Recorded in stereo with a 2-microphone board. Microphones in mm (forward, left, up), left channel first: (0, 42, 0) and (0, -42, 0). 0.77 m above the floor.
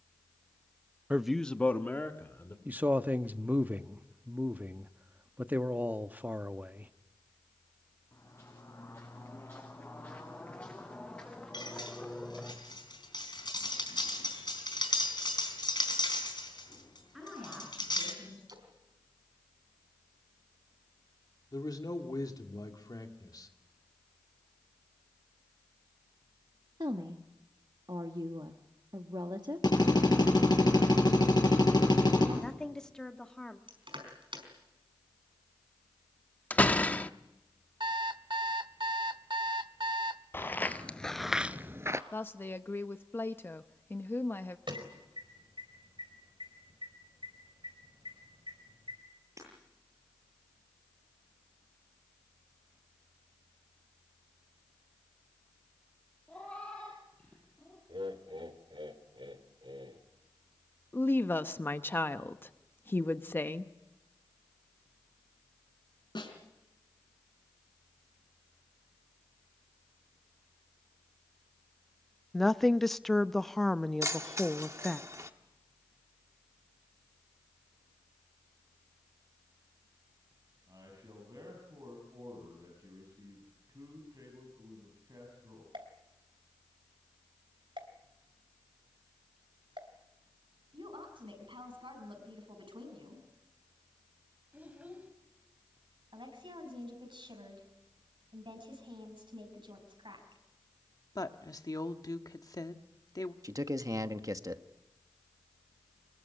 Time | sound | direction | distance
1.1 | a man speaking | 15° right (ahead or behind) | 0.6 m
2.6 | a man speaking | 20° right (ahead or behind) | 0.9 m
8.1 | footsteps | 35° left (ahead or behind) | 5 m
11.5 | cutlery clinking | 60° left (ahead or behind) | 4 m
17.1 | a woman speaking | 5° right (ahead or behind) | 9.5 m
18.5 | a splash | 55° right (ahead or behind) | 5 m
21.5 | a man speaking | 50° left (ahead or behind) | 2.5 m
26.8 | a woman speaking | 55° right (ahead or behind) | 1.2 m
29.6 | a drill | 50° left (ahead or behind) | 6.5 m
32.4 | a woman speaking | 10° left (ahead or behind) | 1.5 m
33.7 | crushing | 70° right (ahead or behind) | 4.5 m
36.5 | a door slam | 20° left (ahead or behind) | 0.8 m
37.8 | an alarm clock | 70° right (ahead or behind) | 0.8 m
40.3 | footsteps | 25° left (ahead or behind) | 1.3 m
42.1 | a woman speaking | 25° left (ahead or behind) | 0.7 m
44.7 | an alarm | 70° right (ahead or behind) | 4.5 m
49.4 | breaking glass | 35° right (ahead or behind) | 9.5 m
56.3 | a cat meowing | 15° left (ahead or behind) | 5.5 m
57.9 | laughter | 75° right (ahead or behind) | 2.5 m
60.9 | a woman speaking | 25° left (ahead or behind) | 0.9 m
66.2 | a snare drum | 60° left (ahead or behind) | 4 m
72.3 | a woman speaking | 5° left (ahead or behind) | 0.5 m
74.0 | keys jangling | 35° right (ahead or behind) | 1.2 m
80.7 | a man speaking | 45° right (ahead or behind) | 5.5 m
85.7 | a pop | 80° right | 3.5 m
90.7 | a woman speaking | 80° right | 7 m
94.5 | a child speaking | 15° right (ahead or behind) | 3.5 m
96.1 | a woman speaking | 75° right (ahead or behind) | 6.5 m
101.2 | a woman speaking | 50° left (ahead or behind) | 1.3 m
103.4 | a man speaking | 45° right (ahead or behind) | 1.1 m